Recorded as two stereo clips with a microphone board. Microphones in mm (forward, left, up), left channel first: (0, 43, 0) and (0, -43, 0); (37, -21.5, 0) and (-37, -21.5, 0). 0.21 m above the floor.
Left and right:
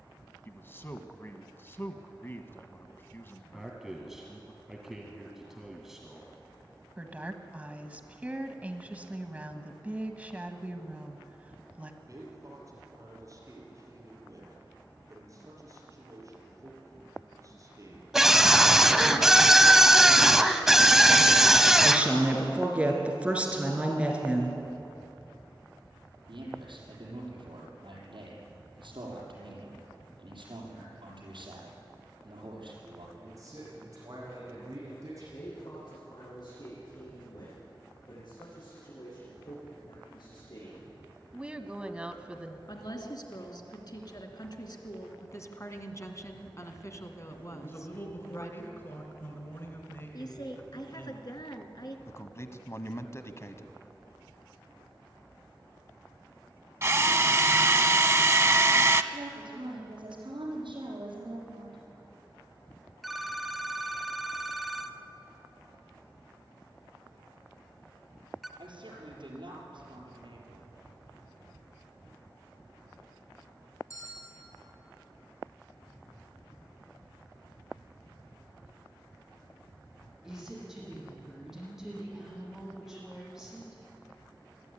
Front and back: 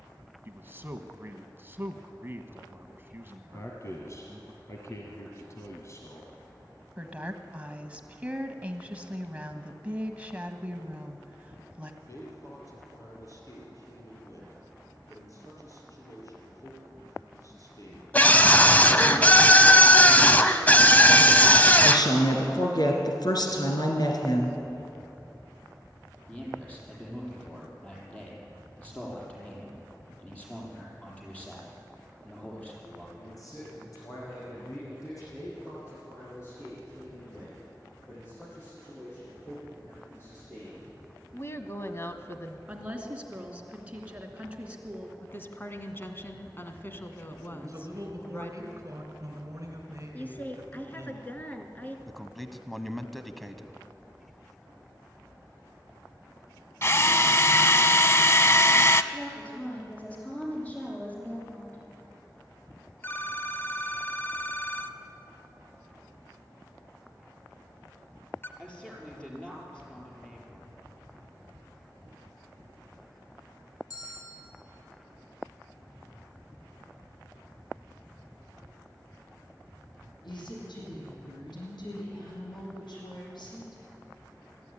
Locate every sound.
0.5 s a man speaking: 140° left, 1.2 m
3.5 s a man speaking: 5° right, 2.0 m
7.0 s a woman speaking: 135° right, 1.5 m
12.0 s a man speaking: 40° right, 6.5 m
18.1 s a scream: 10° right, 1.2 m
21.8 s a woman speaking: 15° right, 2.5 m
26.3 s a man speaking: 75° right, 7 m
33.2 s a man speaking: 40° right, 9 m
35.3 s a man speaking: 55° left, 8.5 m
41.3 s a woman speaking: 20° right, 1.2 m
42.7 s a woman speaking: 110° left, 3 m
45.2 s a woman speaking: 50° left, 1.9 m
47.5 s a man speaking: 135° left, 2.5 m
50.1 s a woman speaking: 65° left, 2 m
52.1 s a man speaking: 90° left, 1.1 m
56.8 s a drill: 40° right, 0.6 m
59.1 s a woman speaking: 70° right, 7 m
63.0 s a phone ringing: straight ahead, 0.9 m
68.6 s a woman speaking: 75° right, 5.5 m
73.9 s a bell: 40° left, 5.5 m
80.2 s a woman speaking: 5° right, 8 m